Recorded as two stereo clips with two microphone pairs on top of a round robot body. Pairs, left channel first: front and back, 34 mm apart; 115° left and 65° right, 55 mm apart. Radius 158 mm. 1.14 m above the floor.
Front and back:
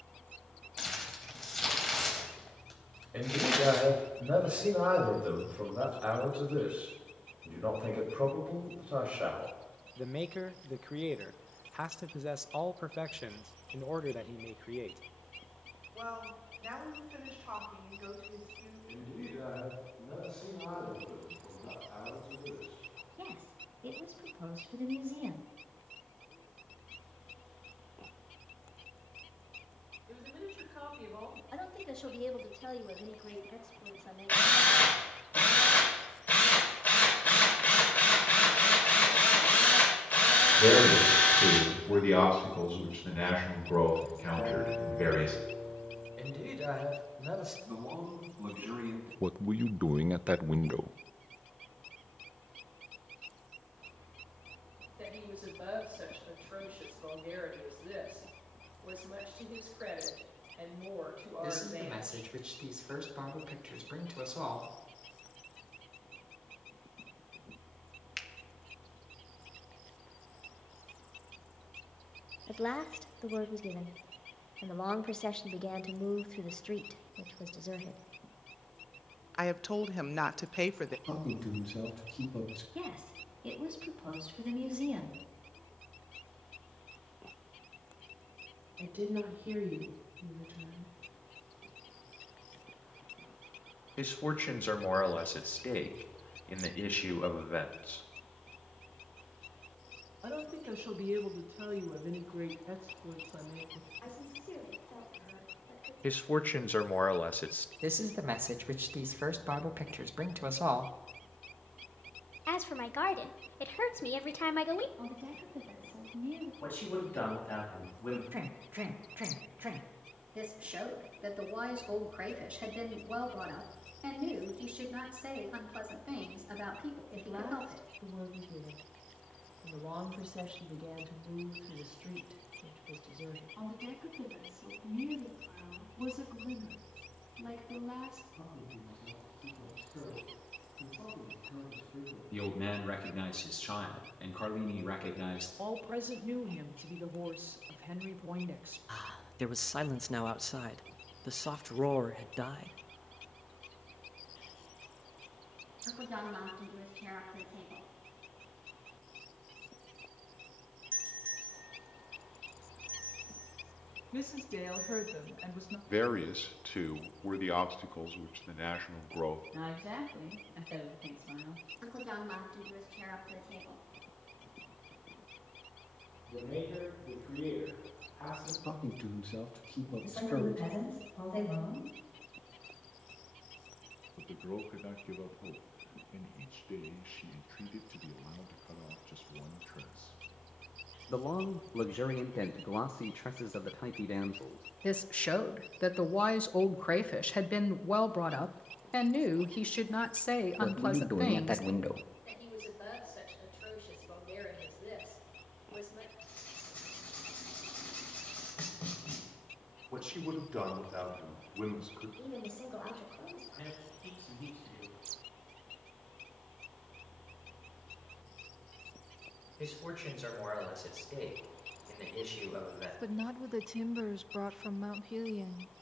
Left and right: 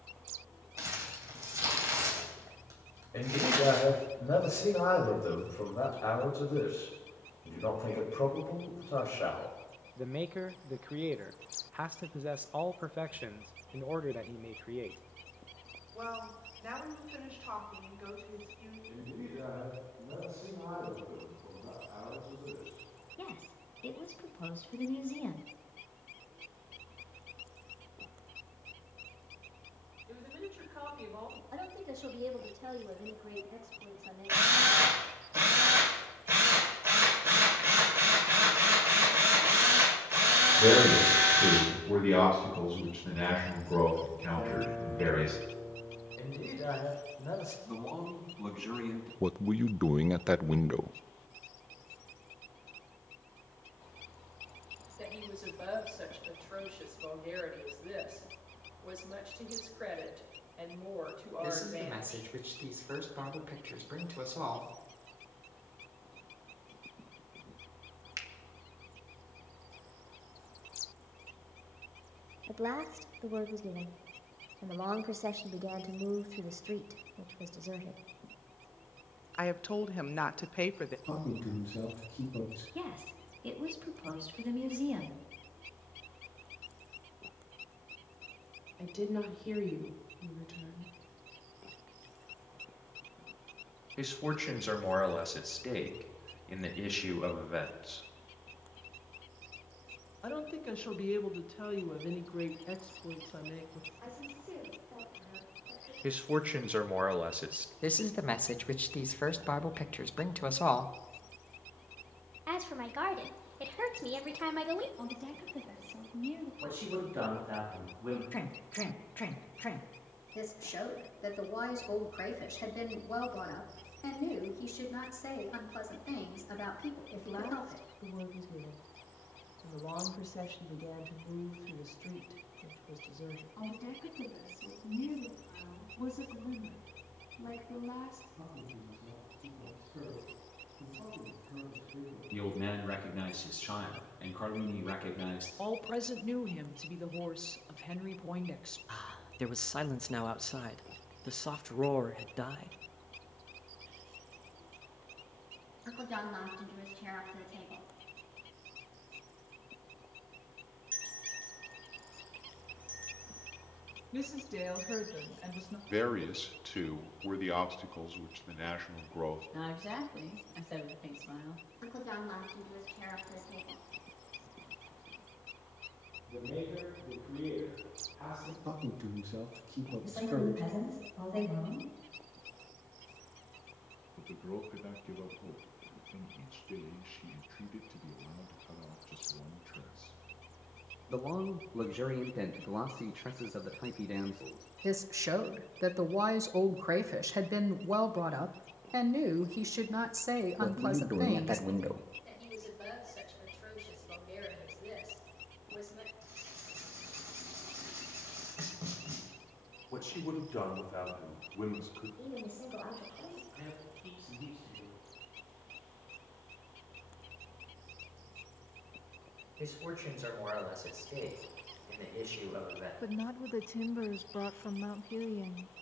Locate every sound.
0.8 s crumpling: 75° right, 4.5 m
3.1 s a man speaking: 125° left, 3.5 m
10.0 s a man speaking: 95° right, 0.6 m
15.9 s a woman speaking: 125° right, 4.5 m
18.9 s a man speaking: 55° right, 9 m
23.2 s a woman speaking: 175° left, 1.2 m
30.1 s a woman speaking: 115° right, 5 m
31.5 s a woman speaking: 65° right, 1.9 m
34.3 s a drill: 25° right, 5 m
40.6 s a man speaking: 45° left, 4.5 m
44.4 s a guitar: 20° left, 5 m
46.2 s a man speaking: 100° left, 3.5 m
47.6 s a man speaking: 150° right, 7 m
49.2 s a man speaking: 130° right, 0.5 m
55.0 s a woman speaking: 135° right, 5.5 m
61.4 s a man speaking: 110° right, 3.5 m
68.2 s a finger snap: 80° right, 1.2 m
72.5 s a woman speaking: 60° right, 0.9 m
79.3 s a woman speaking: 70° left, 0.5 m
81.1 s a man speaking: 75° left, 2.5 m
82.8 s a woman speaking: 120° right, 2.5 m
88.8 s a woman speaking: 150° right, 5 m
94.0 s a man speaking: 25° left, 1.6 m
100.2 s a woman speaking: 175° right, 1.0 m
104.0 s a woman speaking: 10° right, 4 m
106.0 s a man speaking: 5° right, 0.9 m
107.8 s a man speaking: straight behind, 1.1 m
112.5 s a woman speaking: 5° right, 0.8 m
115.0 s a woman speaking: 150° right, 7.5 m
116.6 s a man speaking: 15° right, 7.5 m
118.3 s a man speaking: 170° left, 2 m
120.3 s a woman speaking: 130° left, 2.5 m
127.1 s a woman speaking: 125° left, 1.7 m
133.6 s a woman speaking: 105° left, 10 m
138.4 s a man speaking: 45° right, 10 m
142.3 s a man speaking: 60° left, 1.8 m
145.6 s a woman speaking: 165° right, 1.4 m
148.9 s a man speaking: 50° left, 0.7 m
155.8 s a woman speaking: 135° right, 6.5 m
160.9 s a doorbell: 175° left, 4 m
164.1 s a woman speaking: 25° left, 1.5 m
165.9 s a man speaking: 25° left, 1.1 m
169.5 s a woman speaking: 145° right, 6 m
171.8 s a woman speaking: 115° left, 1.9 m
176.3 s a man speaking: 5° left, 8.5 m
178.6 s a man speaking: 50° right, 2 m
180.0 s a woman speaking: 30° left, 4.5 m
184.2 s a man speaking: 45° left, 0.9 m
191.1 s a man speaking: 10° left, 0.7 m
194.8 s a woman speaking: 45° right, 0.8 m
200.6 s a man speaking: 45° right, 1.1 m
202.2 s a woman speaking: 30° left, 4.5 m
206.2 s writing: 30° right, 4.5 m
209.9 s a man speaking: 115° left, 3 m
212.2 s a woman speaking: 60° left, 5.5 m
213.5 s a man speaking: 5° right, 8 m
219.6 s a man speaking: 80° right, 4.5 m
223.0 s a woman speaking: 100° left, 0.6 m